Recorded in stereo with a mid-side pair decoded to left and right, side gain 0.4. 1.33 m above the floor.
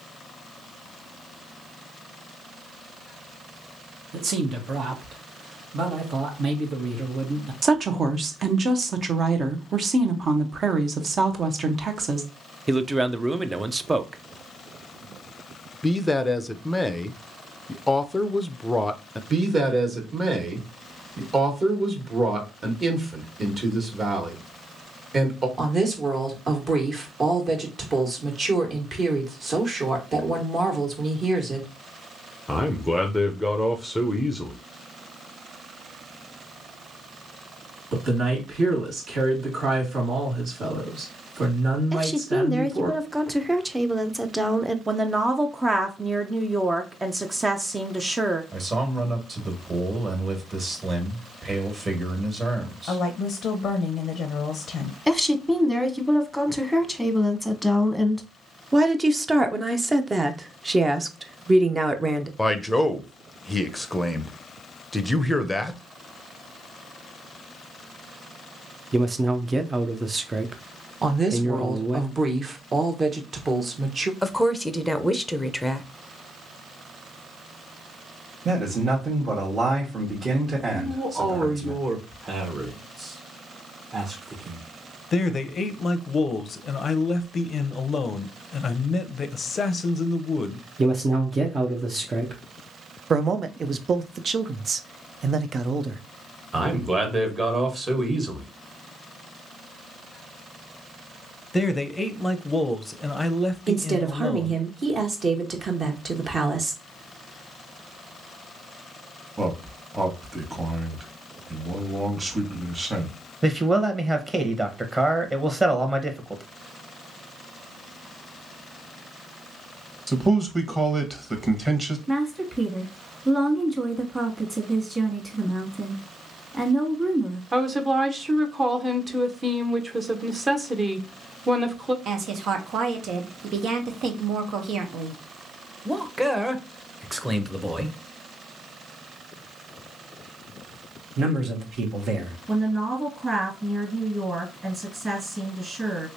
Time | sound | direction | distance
4.1 | a man speaking | 65° right | 1.2 m
7.6 | a woman speaking | 50° right | 0.9 m
12.7 | a man speaking | 20° right | 0.5 m
15.8 | a man speaking | 20° left | 0.5 m
19.3 | a man speaking | 40° right | 1.4 m
25.6 | a woman speaking | 45° right | 1.5 m
32.5 | a man speaking | 10° left | 0.6 m
37.9 | a man speaking | 70° right | 1.9 m
41.9 | a woman speaking | 10° right | 0.6 m
44.9 | a woman speaking | 25° right | 0.5 m
48.5 | a man speaking | 35° right | 1.6 m
52.9 | a woman speaking | 70° left | 0.6 m
55.1 | a woman speaking | 5° left | 0.9 m
58.7 | a woman speaking | 20° right | 0.6 m
62.4 | a man speaking | 15° left | 0.6 m
68.9 | a man speaking | 25° right | 0.5 m
71.0 | a woman speaking | 35° right | 1.0 m
74.2 | a woman speaking | 5° left | 0.6 m
78.5 | a man speaking | 45° right | 1.3 m
80.7 | a man speaking | 35° right | 1.0 m
85.1 | a man speaking | 50° left | 0.6 m
90.8 | a man speaking | 40° right | 0.8 m
93.1 | a man speaking | 50° right | 0.5 m
96.5 | a man speaking | 35° right | 1.4 m
101.5 | a man speaking | 15° left | 0.7 m
103.7 | a woman speaking | 45° right | 1.2 m
109.4 | a man speaking | 25° right | 1.4 m
113.4 | a man speaking | 20° right | 1.1 m
120.1 | a man speaking | 20° right | 1.2 m
122.1 | a woman speaking | 20° right | 1.4 m
127.5 | a woman speaking | 30° right | 0.9 m
132.1 | a woman speaking | 70° right | 0.9 m
135.8 | a man speaking | 10° right | 0.8 m
141.2 | a man speaking | 65° right | 1.0 m
142.5 | a woman speaking | 25° right | 1.8 m